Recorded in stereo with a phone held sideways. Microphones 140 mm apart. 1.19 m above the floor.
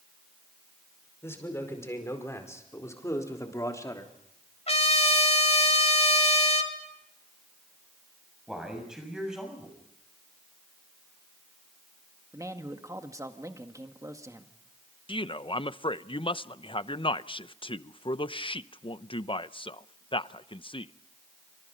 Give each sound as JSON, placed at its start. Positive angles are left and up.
{"t": 1.2, "sound": "a man speaking", "side_deg": 20, "distance_m": 5.5}
{"t": 4.7, "sound": "a trumpet", "side_deg": 45, "distance_m": 3.0}
{"t": 8.5, "sound": "a man speaking", "side_deg": -5, "distance_m": 6.5}
{"t": 12.3, "sound": "a man speaking", "side_deg": -25, "distance_m": 1.8}
{"t": 15.1, "sound": "a man speaking", "side_deg": 40, "distance_m": 0.6}